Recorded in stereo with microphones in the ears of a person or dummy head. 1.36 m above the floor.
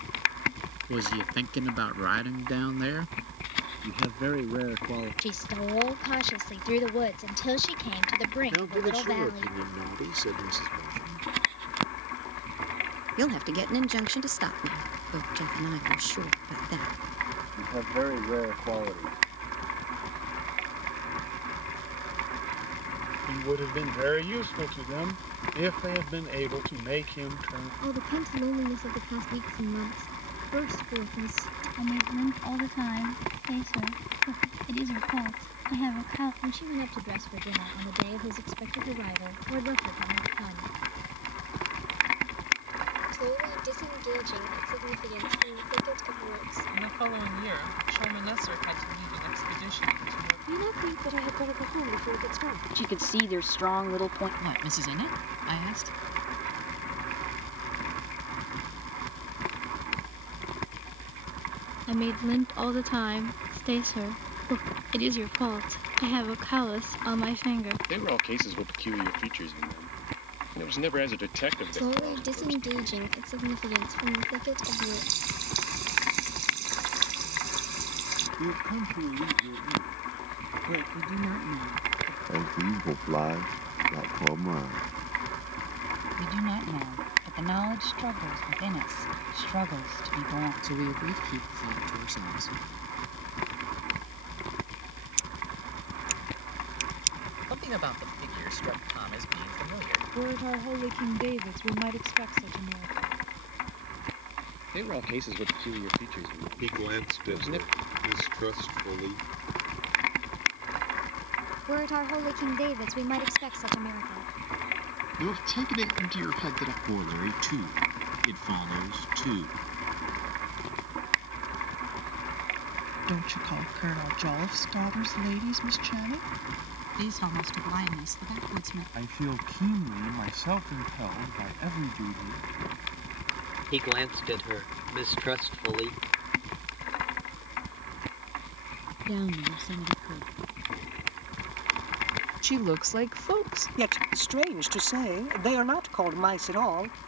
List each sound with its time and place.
0.9 s a man speaking: 85° right
3.8 s a man speaking: 50° right (ahead or behind)
5.2 s a woman speaking: 50° left (ahead or behind)
8.5 s a man speaking: 85° right
13.2 s a woman speaking: 65° right (ahead or behind)
17.6 s a man speaking: 25° right (ahead or behind)
23.3 s a man speaking: 10° right (ahead or behind)
27.8 s a woman speaking: 60° right (ahead or behind)
31.8 s a woman speaking: 10° left (ahead or behind)
36.4 s a woman speaking: 65° right (ahead or behind)
43.1 s a woman speaking: 75° right (ahead or behind)
46.7 s a woman speaking: 75° right (ahead or behind)
50.5 s a woman speaking: 80° right
52.8 s a woman speaking: 15° left (ahead or behind)
54.4 s a woman speaking: 85° right
61.9 s a woman speaking: 10° right (ahead or behind)
67.9 s a man speaking: 55° left (ahead or behind)
71.7 s a woman speaking: 70° right (ahead or behind)
74.6 s a running tap: 60° right (ahead or behind)
78.4 s a man speaking: 85° right
80.9 s a woman speaking: 70° right (ahead or behind)
82.3 s a man speaking: 15° right (ahead or behind)
86.2 s a woman speaking: 40° right (ahead or behind)
90.6 s a man speaking: 75° right (ahead or behind)
95.2 s scissors: 40° right (ahead or behind)
97.5 s a man speaking: 65° right (ahead or behind)
100.2 s a woman speaking: 40° right (ahead or behind)
104.7 s a man speaking: 40° right (ahead or behind)
106.6 s a man speaking: 70° right (ahead or behind)
111.7 s a woman speaking: 40° right (ahead or behind)
115.2 s a man speaking: 5° left (ahead or behind)
116.8 s a man speaking: 80° right
123.1 s a woman speaking: 65° right (ahead or behind)
127.0 s a woman speaking: 75° right (ahead or behind)
128.9 s a man speaking: 50° right (ahead or behind)
133.7 s a man speaking: 10° right (ahead or behind)
139.1 s a woman speaking: 25° right (ahead or behind)
142.4 s a woman speaking: 60° right (ahead or behind)
143.8 s a man speaking: 35° right (ahead or behind)